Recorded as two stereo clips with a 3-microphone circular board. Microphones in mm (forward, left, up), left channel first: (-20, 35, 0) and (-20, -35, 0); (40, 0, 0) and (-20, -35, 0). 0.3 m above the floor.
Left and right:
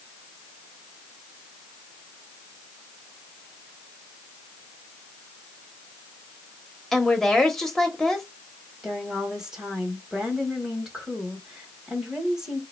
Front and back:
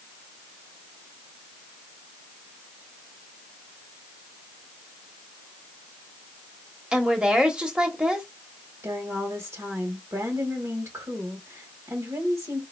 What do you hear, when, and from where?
6.9 s a woman speaking: 165° left, 0.9 m
8.8 s a woman speaking: 165° right, 1.5 m